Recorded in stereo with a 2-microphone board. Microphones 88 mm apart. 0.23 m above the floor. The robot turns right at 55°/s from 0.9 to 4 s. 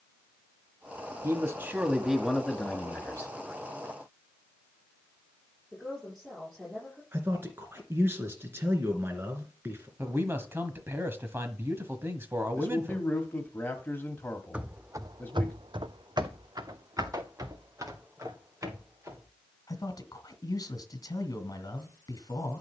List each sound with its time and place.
1.2 s a man speaking: 60° right, 1.3 m; by 3.3 s 55° left, 1.3 m
5.7 s a woman speaking: centre (ahead or behind), 6 m
7.1 s a man speaking: 25° right (ahead or behind), 2.5 m
10.0 s a man speaking: 25° right (ahead or behind), 1.4 m
12.6 s a man speaking: 25° left (ahead or behind), 1.7 m
14.5 s running footsteps: 15° right (ahead or behind), 0.7 m; by 19.3 s 35° right (ahead or behind), 3 m
19.7 s a man speaking: 50° left (ahead or behind), 1.7 m